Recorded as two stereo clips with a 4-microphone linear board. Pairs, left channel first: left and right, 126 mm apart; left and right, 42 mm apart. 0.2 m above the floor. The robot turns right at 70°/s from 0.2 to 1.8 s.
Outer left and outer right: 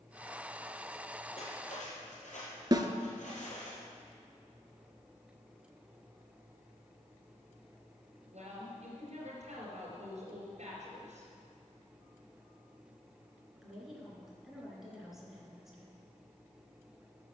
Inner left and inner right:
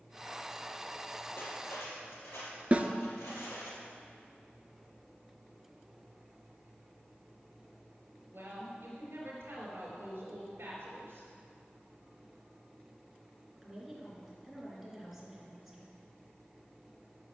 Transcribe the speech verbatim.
Well, you can never tell about those old bachelors. Away he crawled and arrived at the house of the headmaster.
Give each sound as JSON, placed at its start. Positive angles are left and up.
{"t": 1.4, "sound": "cutlery clinking", "azimuth_deg": 55, "distance_m": 3.5}
{"t": 2.7, "sound": "a snare drum", "side_deg": -35, "distance_m": 1.0}
{"t": 8.3, "sound": "a woman speaking", "side_deg": -65, "distance_m": 3.5}
{"t": 13.6, "sound": "a woman speaking", "side_deg": -5, "distance_m": 3.0}